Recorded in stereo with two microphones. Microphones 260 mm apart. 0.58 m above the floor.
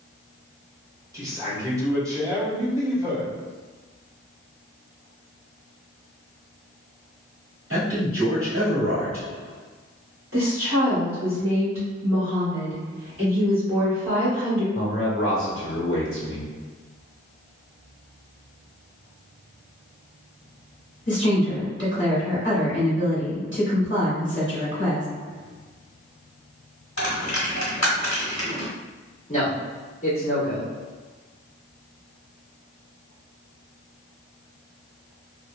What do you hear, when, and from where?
1.1 s a man speaking: 10° right (ahead or behind), 0.9 m
7.7 s a man speaking: 55° right (ahead or behind), 1.6 m
10.3 s a woman speaking: 55° right (ahead or behind), 1.5 m
14.8 s a man speaking: 55° left (ahead or behind), 1.1 m
21.1 s a woman speaking: 45° left (ahead or behind), 1.5 m
27.0 s a dropped coin: 75° left (ahead or behind), 1.0 m
29.3 s a man speaking: 25° left (ahead or behind), 1.4 m